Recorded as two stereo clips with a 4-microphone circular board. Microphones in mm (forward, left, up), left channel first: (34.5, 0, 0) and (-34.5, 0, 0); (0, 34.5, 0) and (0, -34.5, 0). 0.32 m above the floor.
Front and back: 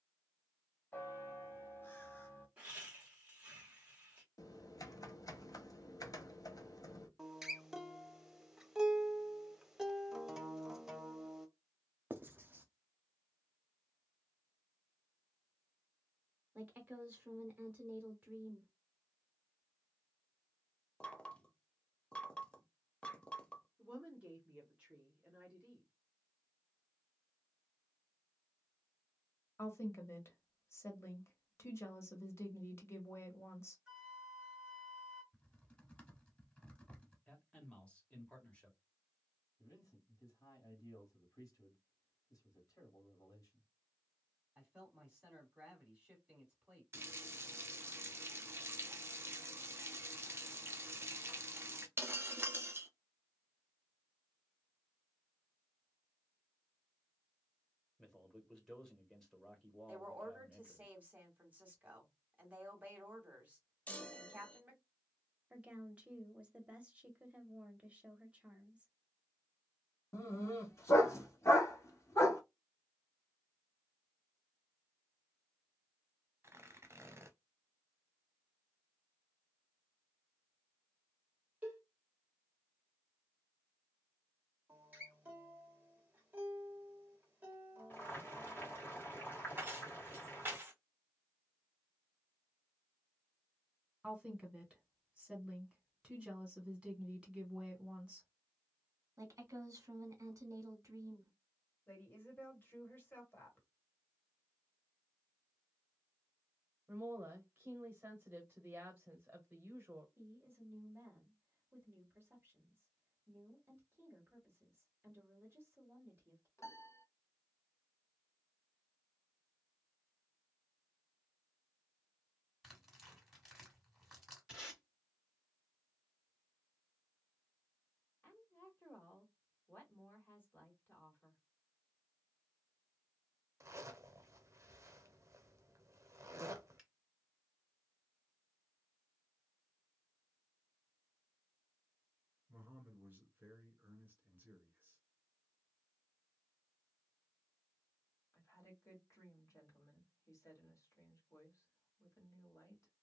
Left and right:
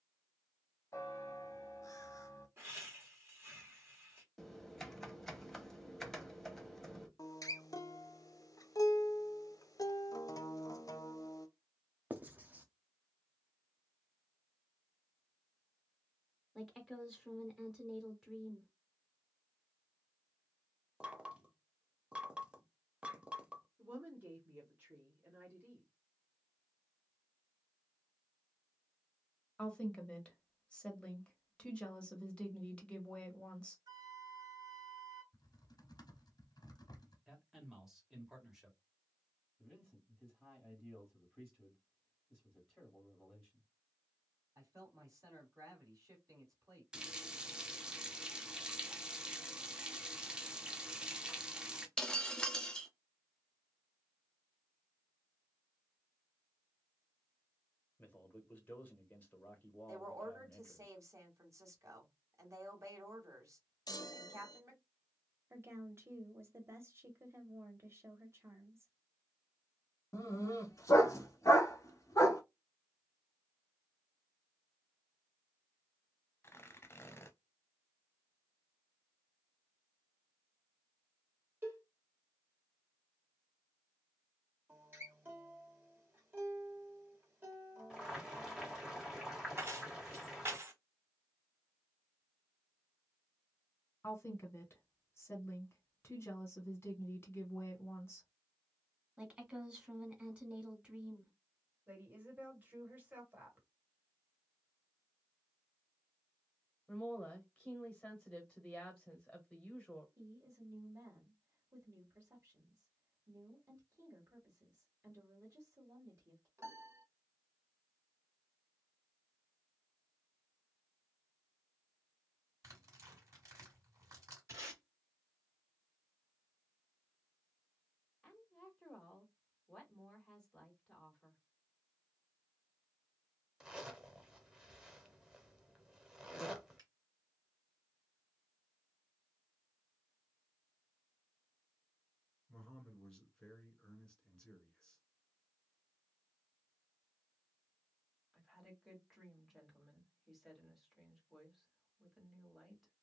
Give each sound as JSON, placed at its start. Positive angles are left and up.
{"t": 0.9, "sound": "a bell", "azimuth_deg": 55, "distance_m": 0.9}
{"t": 2.6, "sound": "laughter", "azimuth_deg": -120, "distance_m": 1.6}
{"t": 4.4, "sound": "typing on a keyboard", "azimuth_deg": 5, "distance_m": 0.7}
{"t": 7.2, "sound": "a guitar", "azimuth_deg": 100, "distance_m": 0.5}
{"t": 12.1, "sound": "writing", "azimuth_deg": -140, "distance_m": 0.5}
{"t": 16.6, "sound": "a woman speaking", "azimuth_deg": -160, "distance_m": 0.8}
{"t": 21.0, "sound": "knocking", "azimuth_deg": -40, "distance_m": 0.6}
{"t": 23.8, "sound": "a woman speaking", "azimuth_deg": -120, "distance_m": 1.0}
{"t": 29.6, "sound": "a woman speaking", "azimuth_deg": 20, "distance_m": 1.1}
{"t": 33.9, "sound": "a flute", "azimuth_deg": -100, "distance_m": 1.8}
{"t": 35.3, "sound": "typing on a keyboard", "azimuth_deg": 70, "distance_m": 1.1}
{"t": 37.3, "sound": "a man speaking", "azimuth_deg": -15, "distance_m": 1.1}
{"t": 39.6, "sound": "a man speaking", "azimuth_deg": 15, "distance_m": 1.7}
{"t": 44.5, "sound": "a man speaking", "azimuth_deg": -105, "distance_m": 2.0}
{"t": 46.9, "sound": "a running tap", "azimuth_deg": -160, "distance_m": 0.6}
{"t": 52.0, "sound": "breaking glass", "azimuth_deg": 165, "distance_m": 0.6}
{"t": 58.0, "sound": "a man speaking", "azimuth_deg": 65, "distance_m": 1.1}
{"t": 59.9, "sound": "a woman speaking", "azimuth_deg": -115, "distance_m": 1.5}
{"t": 63.9, "sound": "a chime", "azimuth_deg": 70, "distance_m": 0.5}
{"t": 65.5, "sound": "a woman speaking", "azimuth_deg": -115, "distance_m": 1.1}
{"t": 70.1, "sound": "a dog barking", "azimuth_deg": 45, "distance_m": 0.9}
{"t": 76.4, "sound": "tearing paper", "azimuth_deg": 140, "distance_m": 0.7}
{"t": 81.6, "sound": "a cowbell", "azimuth_deg": -120, "distance_m": 1.6}
{"t": 84.7, "sound": "a guitar", "azimuth_deg": -130, "distance_m": 1.6}
{"t": 87.9, "sound": "boiling", "azimuth_deg": -10, "distance_m": 1.6}
{"t": 89.6, "sound": "keys jangling", "azimuth_deg": -130, "distance_m": 0.9}
{"t": 94.0, "sound": "a woman speaking", "azimuth_deg": 110, "distance_m": 1.1}
{"t": 99.2, "sound": "a woman speaking", "azimuth_deg": -155, "distance_m": 1.4}
{"t": 101.9, "sound": "a woman speaking", "azimuth_deg": -40, "distance_m": 1.7}
{"t": 106.9, "sound": "a woman speaking", "azimuth_deg": 160, "distance_m": 0.9}
{"t": 110.2, "sound": "a woman speaking", "azimuth_deg": -125, "distance_m": 1.3}
{"t": 116.6, "sound": "a piano", "azimuth_deg": -40, "distance_m": 0.8}
{"t": 122.6, "sound": "tearing paper", "azimuth_deg": -90, "distance_m": 2.5}
{"t": 124.5, "sound": "tape being pulled", "azimuth_deg": -100, "distance_m": 1.9}
{"t": 128.2, "sound": "a woman speaking", "azimuth_deg": 20, "distance_m": 1.7}
{"t": 133.6, "sound": "a zipper", "azimuth_deg": -165, "distance_m": 0.8}
{"t": 136.8, "sound": "a finger snap", "azimuth_deg": -95, "distance_m": 1.8}
{"t": 142.5, "sound": "a man speaking", "azimuth_deg": 160, "distance_m": 1.3}
{"t": 148.3, "sound": "a woman speaking", "azimuth_deg": 0, "distance_m": 1.6}